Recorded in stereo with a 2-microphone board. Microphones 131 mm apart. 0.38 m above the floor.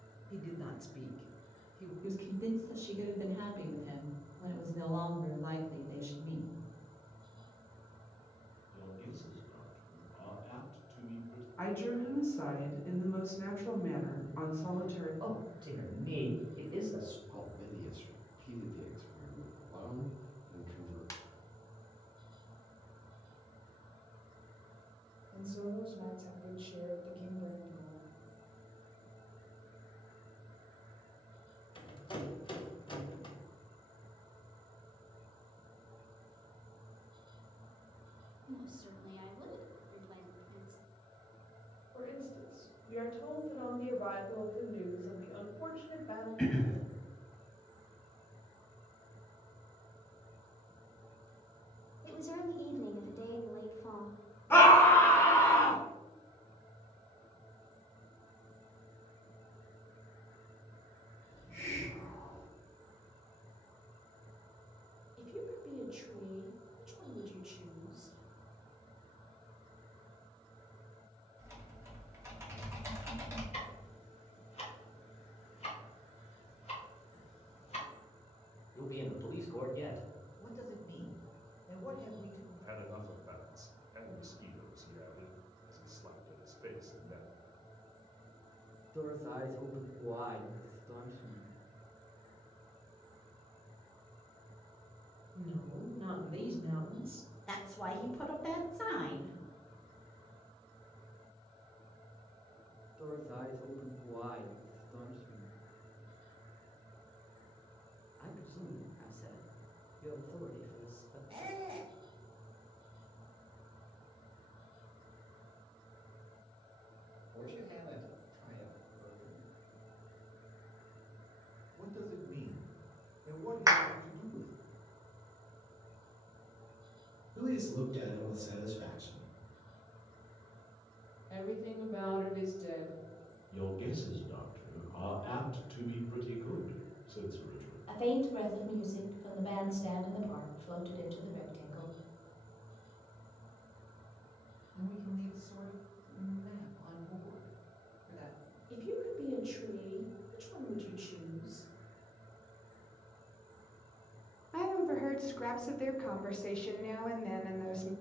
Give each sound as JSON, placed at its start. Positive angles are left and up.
{"t": 0.3, "sound": "a woman speaking", "side_deg": 0, "distance_m": 1.4}
{"t": 2.0, "sound": "a woman speaking", "side_deg": -20, "distance_m": 1.3}
{"t": 8.7, "sound": "a man speaking", "side_deg": 55, "distance_m": 1.8}
{"t": 11.6, "sound": "a woman speaking", "side_deg": 15, "distance_m": 1.2}
{"t": 15.2, "sound": "a man speaking", "side_deg": -35, "distance_m": 1.5}
{"t": 17.3, "sound": "a man speaking", "side_deg": -35, "distance_m": 1.9}
{"t": 21.1, "sound": "a ringtone", "side_deg": 25, "distance_m": 0.9}
{"t": 25.3, "sound": "a woman speaking", "side_deg": -40, "distance_m": 1.2}
{"t": 31.8, "sound": "a rattle", "side_deg": 40, "distance_m": 0.7}
{"t": 38.5, "sound": "a woman speaking", "side_deg": -35, "distance_m": 1.0}
{"t": 41.9, "sound": "a woman speaking", "side_deg": 45, "distance_m": 1.8}
{"t": 46.4, "sound": "throat clearing", "side_deg": 10, "distance_m": 1.2}
{"t": 52.0, "sound": "a woman speaking", "side_deg": 20, "distance_m": 1.0}
{"t": 54.5, "sound": "a scream", "side_deg": 15, "distance_m": 1.3}
{"t": 61.3, "sound": "a hiss", "side_deg": 20, "distance_m": 1.3}
{"t": 65.2, "sound": "a woman speaking", "side_deg": -5, "distance_m": 1.2}
{"t": 71.4, "sound": "typing on a keyboard", "side_deg": -20, "distance_m": 1.4}
{"t": 73.5, "sound": "ticking", "side_deg": 50, "distance_m": 1.3}
{"t": 78.8, "sound": "a man speaking", "side_deg": 20, "distance_m": 0.8}
{"t": 80.4, "sound": "a man speaking", "side_deg": 20, "distance_m": 1.1}
{"t": 82.6, "sound": "a man speaking", "side_deg": -25, "distance_m": 1.0}
{"t": 88.9, "sound": "a man speaking", "side_deg": -20, "distance_m": 0.9}
{"t": 95.3, "sound": "a woman speaking", "side_deg": -45, "distance_m": 1.1}
{"t": 97.5, "sound": "a woman speaking", "side_deg": 5, "distance_m": 0.8}
{"t": 103.0, "sound": "a man speaking", "side_deg": -5, "distance_m": 1.0}
{"t": 108.2, "sound": "a man speaking", "side_deg": 10, "distance_m": 0.9}
{"t": 111.3, "sound": "a squeak", "side_deg": -45, "distance_m": 1.0}
{"t": 117.2, "sound": "a man speaking", "side_deg": -35, "distance_m": 1.6}
{"t": 121.8, "sound": "a man speaking", "side_deg": -20, "distance_m": 1.1}
{"t": 123.7, "sound": "a clap", "side_deg": -30, "distance_m": 0.9}
{"t": 127.3, "sound": "a man speaking", "side_deg": -25, "distance_m": 1.8}
{"t": 131.3, "sound": "a woman speaking", "side_deg": 25, "distance_m": 1.9}
{"t": 133.5, "sound": "a man speaking", "side_deg": 40, "distance_m": 1.3}
{"t": 137.9, "sound": "a woman speaking", "side_deg": 50, "distance_m": 1.7}
{"t": 144.7, "sound": "a woman speaking", "side_deg": -55, "distance_m": 1.7}
{"t": 148.7, "sound": "a woman speaking", "side_deg": 0, "distance_m": 1.2}
{"t": 154.5, "sound": "a woman speaking", "side_deg": 5, "distance_m": 0.8}